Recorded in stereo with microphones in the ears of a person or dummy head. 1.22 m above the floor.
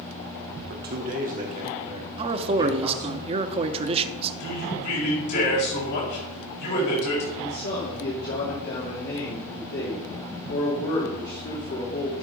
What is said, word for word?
For two days they can't. Our authorities on Iroquois traditions. Do you really dare so much? You and the dirt. And some, he had jotted down a name for the day, or a word which stood for a whole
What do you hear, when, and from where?
0.7 s a man speaking: 50° right (ahead or behind), 1.8 m; by 3.2 s 20° right (ahead or behind), 3.5 m
2.2 s a man speaking: 35° right (ahead or behind), 0.7 m
4.4 s a man speaking: 65° left (ahead or behind), 6 m
7.3 s a man speaking: 55° left (ahead or behind), 2.5 m